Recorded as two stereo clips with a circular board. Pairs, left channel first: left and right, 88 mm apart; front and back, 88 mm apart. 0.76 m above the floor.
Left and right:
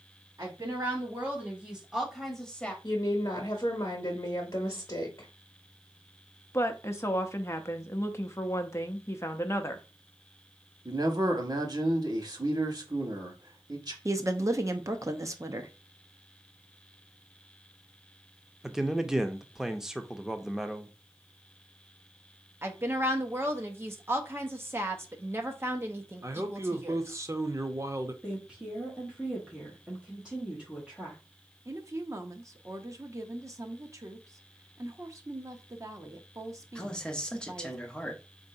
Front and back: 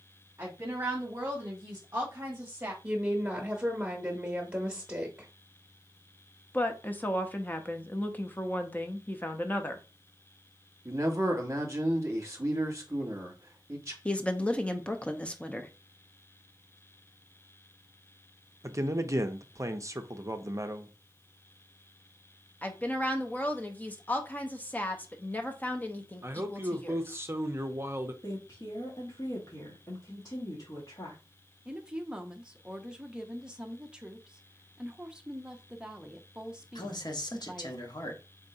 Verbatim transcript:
I've been around the world and have used all kinds of sap. You need not have reminded me of the mistake. But, as so often happens, in looking for one thing, he found another. You never imagined a sweeter schooner. A ch- He's been living in Brooklyn this winter. Again and again, the plane circled above the meadow. I've been around the world and have used all kinds of saps, but never found anything I equal to yours. I hope you have both sown your wild... They appear and reappear and continue to attract. In a few moments, orders were given to some of the troops, and horsemen left the valley at full speed. Alice has such a tender heart.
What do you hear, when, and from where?
0.4 s a woman speaking: 125° right, 1.5 m; by 2.7 s 145° left, 1.1 m
2.8 s a woman speaking: 115° left, 1.0 m
6.5 s a woman speaking: 55° left, 0.7 m
10.8 s a man speaking: 125° right, 1.2 m
14.1 s a woman speaking: 70° right, 0.6 m
18.6 s a man speaking: 170° right, 0.5 m
22.6 s a woman speaking: 55° right, 0.7 m
26.2 s a man speaking: 130° right, 0.7 m
28.2 s a woman speaking: 15° right, 1.6 m
31.6 s a woman speaking: 105° right, 0.6 m
36.8 s a man speaking: 10° left, 1.0 m